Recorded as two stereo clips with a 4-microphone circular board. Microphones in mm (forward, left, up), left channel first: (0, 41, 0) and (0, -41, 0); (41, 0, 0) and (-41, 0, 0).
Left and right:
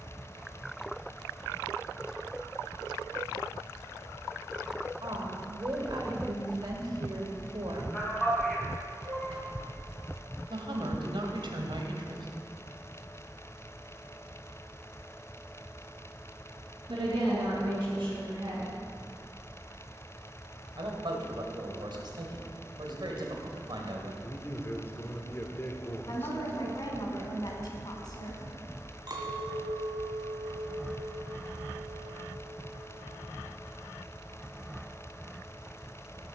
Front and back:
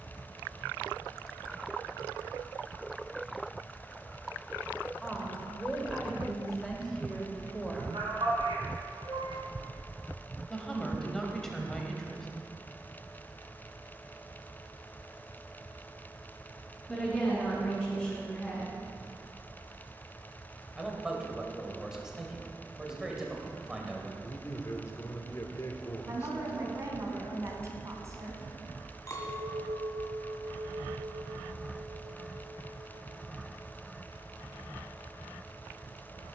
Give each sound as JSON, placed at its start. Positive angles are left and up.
{"t": 5.0, "sound": "a woman speaking", "azimuth_deg": -90, "distance_m": 2.5}
{"t": 7.9, "sound": "a man speaking", "azimuth_deg": 165, "distance_m": 5.5}
{"t": 10.5, "sound": "a woman speaking", "azimuth_deg": -85, "distance_m": 2.5}
{"t": 16.9, "sound": "a woman speaking", "azimuth_deg": -80, "distance_m": 6.0}
{"t": 20.8, "sound": "a man speaking", "azimuth_deg": -100, "distance_m": 2.5}
{"t": 24.2, "sound": "a man speaking", "azimuth_deg": 40, "distance_m": 1.6}
{"t": 26.1, "sound": "a woman speaking", "azimuth_deg": 130, "distance_m": 4.0}
{"t": 29.1, "sound": "a clink", "azimuth_deg": -55, "distance_m": 2.5}